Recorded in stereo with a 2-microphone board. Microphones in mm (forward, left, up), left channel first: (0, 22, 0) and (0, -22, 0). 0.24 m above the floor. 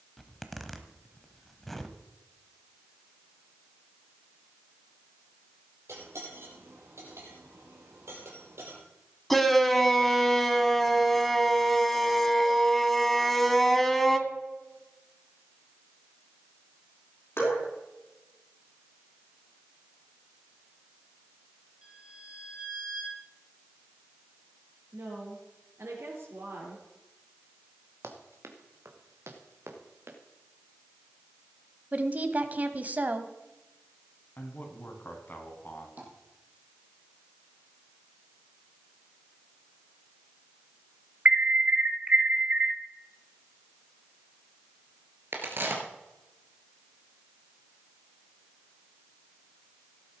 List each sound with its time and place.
0.2 s a zipper: 5° left (ahead or behind), 1.0 m
5.9 s cutlery clinking: 85° right, 4 m
9.3 s a shout: 5° left (ahead or behind), 1.5 m
17.4 s dripping: 65° left (ahead or behind), 4.5 m
21.8 s a violin: 10° right (ahead or behind), 6 m
24.9 s a woman speaking: 70° right (ahead or behind), 5.5 m
28.0 s running footsteps: 75° right (ahead or behind), 2.5 m; by 30.2 s 65° right (ahead or behind), 3 m
31.9 s a woman speaking: 35° right (ahead or behind), 1.1 m
34.4 s a man speaking: 50° left (ahead or behind), 2.5 m
36.0 s tapping: 40° right (ahead or behind), 4 m
41.2 s an alarm: 35° right (ahead or behind), 1.4 m
45.3 s a crack: 55° right (ahead or behind), 2.5 m